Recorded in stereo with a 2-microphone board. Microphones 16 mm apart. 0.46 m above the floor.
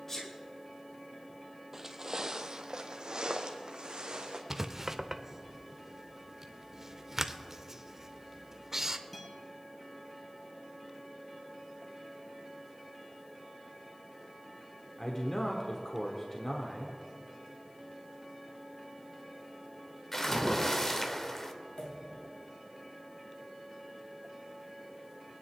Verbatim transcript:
I do not, of course, deny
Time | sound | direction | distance
0.1 | a sneeze | 30° left (ahead or behind) | 0.9 m
1.7 | footsteps | 20° right (ahead or behind) | 0.8 m
4.5 | writing | 25° right (ahead or behind) | 0.6 m
9.1 | a guitar | centre (ahead or behind) | 2.0 m
15.0 | a man speaking | 30° left (ahead or behind) | 1.2 m
20.1 | a splash | 30° left (ahead or behind) | 0.9 m
21.8 | a pop | 70° left (ahead or behind) | 2 m